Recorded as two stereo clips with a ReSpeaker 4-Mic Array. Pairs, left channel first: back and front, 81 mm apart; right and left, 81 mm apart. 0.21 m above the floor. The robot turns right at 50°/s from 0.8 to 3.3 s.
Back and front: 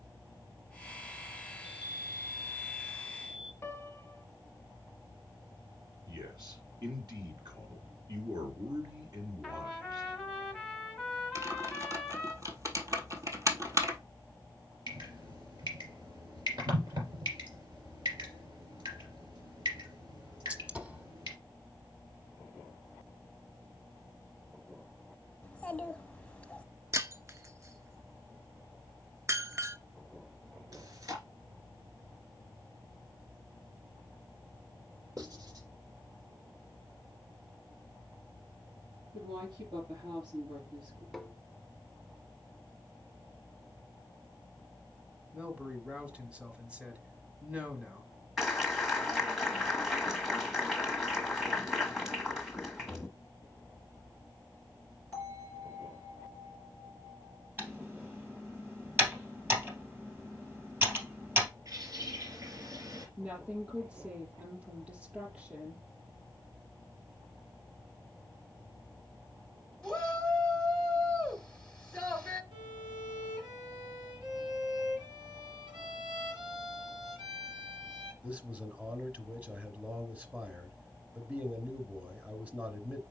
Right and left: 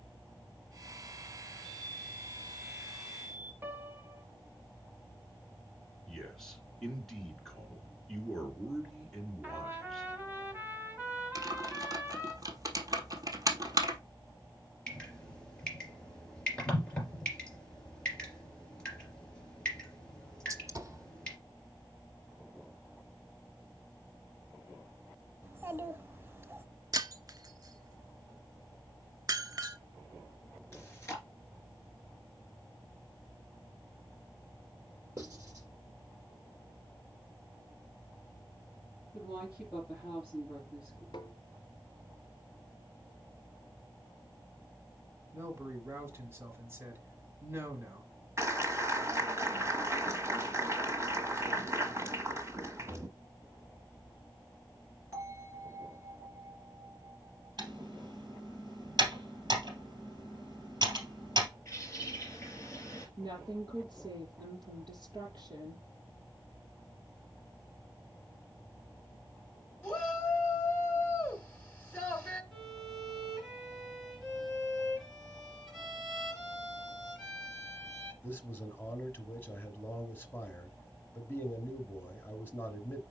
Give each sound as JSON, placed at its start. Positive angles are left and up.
{"t": 1.5, "sound": "a chime", "azimuth_deg": -105, "distance_m": 2.5}
{"t": 3.6, "sound": "a piano", "azimuth_deg": 140, "distance_m": 0.7}
{"t": 6.1, "sound": "a man speaking", "azimuth_deg": -5, "distance_m": 2.5}
{"t": 9.4, "sound": "a trumpet", "azimuth_deg": 75, "distance_m": 1.5}
{"t": 11.3, "sound": "typing on a keyboard", "azimuth_deg": 45, "distance_m": 1.3}
{"t": 14.9, "sound": "dripping", "azimuth_deg": -15, "distance_m": 3.5}
{"t": 20.5, "sound": "a gunshot", "azimuth_deg": 70, "distance_m": 0.9}
{"t": 25.4, "sound": "a child speaking", "azimuth_deg": 120, "distance_m": 0.7}
{"t": 26.9, "sound": "breaking glass", "azimuth_deg": 50, "distance_m": 0.6}
{"t": 30.7, "sound": "chewing", "azimuth_deg": -30, "distance_m": 3.5}
{"t": 35.2, "sound": "writing", "azimuth_deg": 40, "distance_m": 4.0}
{"t": 39.1, "sound": "a woman speaking", "azimuth_deg": 15, "distance_m": 4.5}
{"t": 41.1, "sound": "tapping", "azimuth_deg": -90, "distance_m": 0.6}
{"t": 45.3, "sound": "a man speaking", "azimuth_deg": 65, "distance_m": 1.3}
{"t": 48.4, "sound": "a clap", "azimuth_deg": 85, "distance_m": 1.3}
{"t": 55.1, "sound": "a bell", "azimuth_deg": 40, "distance_m": 3.0}
{"t": 57.6, "sound": "typing on a keyboard", "azimuth_deg": 60, "distance_m": 2.5}
{"t": 61.6, "sound": "a bird", "azimuth_deg": -35, "distance_m": 3.0}
{"t": 63.2, "sound": "a woman speaking", "azimuth_deg": 70, "distance_m": 3.5}
{"t": 69.8, "sound": "a shout", "azimuth_deg": -105, "distance_m": 1.0}
{"t": 72.5, "sound": "a violin", "azimuth_deg": 0, "distance_m": 3.0}
{"t": 78.2, "sound": "a man speaking", "azimuth_deg": -55, "distance_m": 1.2}